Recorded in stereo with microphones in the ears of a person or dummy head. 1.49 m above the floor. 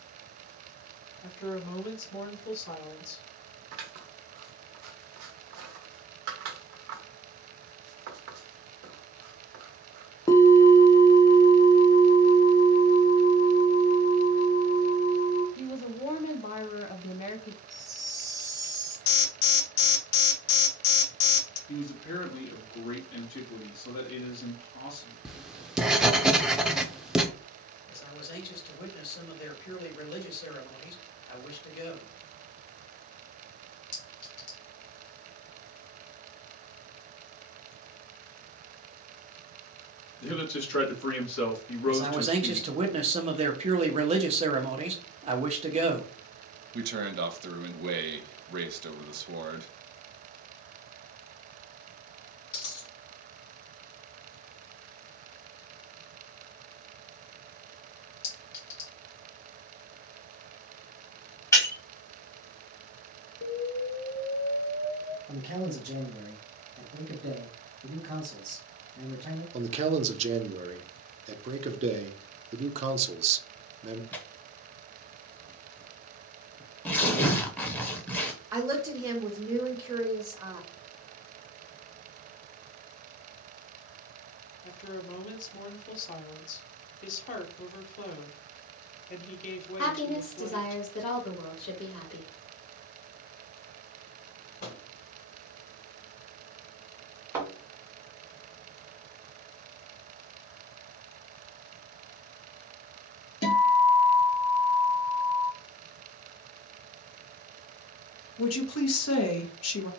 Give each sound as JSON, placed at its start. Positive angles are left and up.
{"t": 1.2, "sound": "a woman speaking", "side_deg": 65, "distance_m": 1.6}
{"t": 3.7, "sound": "scissors", "side_deg": -60, "distance_m": 1.1}
{"t": 10.3, "sound": "a bell", "side_deg": 15, "distance_m": 0.5}
{"t": 15.6, "sound": "a woman speaking", "side_deg": 40, "distance_m": 0.7}
{"t": 17.7, "sound": "a chime", "side_deg": -15, "distance_m": 0.8}
{"t": 19.1, "sound": "an alarm", "side_deg": 85, "distance_m": 1.0}
{"t": 21.7, "sound": "a man speaking", "side_deg": 55, "distance_m": 2.0}
{"t": 25.2, "sound": "writing", "side_deg": 0, "distance_m": 0.6}
{"t": 27.9, "sound": "a man speaking", "side_deg": 55, "distance_m": 1.7}
{"t": 33.9, "sound": "a clink", "side_deg": 55, "distance_m": 1.4}
{"t": 40.2, "sound": "a man speaking", "side_deg": 80, "distance_m": 1.8}
{"t": 41.9, "sound": "a man speaking", "side_deg": -35, "distance_m": 0.8}
{"t": 46.7, "sound": "a man speaking", "side_deg": -55, "distance_m": 0.8}
{"t": 52.5, "sound": "a dropped coin", "side_deg": 50, "distance_m": 2.5}
{"t": 58.2, "sound": "a clink", "side_deg": 65, "distance_m": 2.5}
{"t": 61.5, "sound": "breaking glass", "side_deg": 15, "distance_m": 1.5}
{"t": 63.4, "sound": "an explosion", "side_deg": 80, "distance_m": 0.9}
{"t": 65.3, "sound": "a man speaking", "side_deg": -40, "distance_m": 1.2}
{"t": 69.5, "sound": "a man speaking", "side_deg": -35, "distance_m": 0.5}
{"t": 74.1, "sound": "tearing paper", "side_deg": 10, "distance_m": 0.7}
{"t": 78.5, "sound": "a woman speaking", "side_deg": -20, "distance_m": 1.2}
{"t": 84.6, "sound": "a woman speaking", "side_deg": 45, "distance_m": 1.0}
{"t": 89.8, "sound": "a woman speaking", "side_deg": 85, "distance_m": 2.5}
{"t": 94.6, "sound": "a microwave", "side_deg": 45, "distance_m": 1.0}
{"t": 97.3, "sound": "a thud", "side_deg": -15, "distance_m": 1.8}
{"t": 103.4, "sound": "a guitar", "side_deg": 75, "distance_m": 1.4}
{"t": 108.4, "sound": "a woman speaking", "side_deg": 80, "distance_m": 1.2}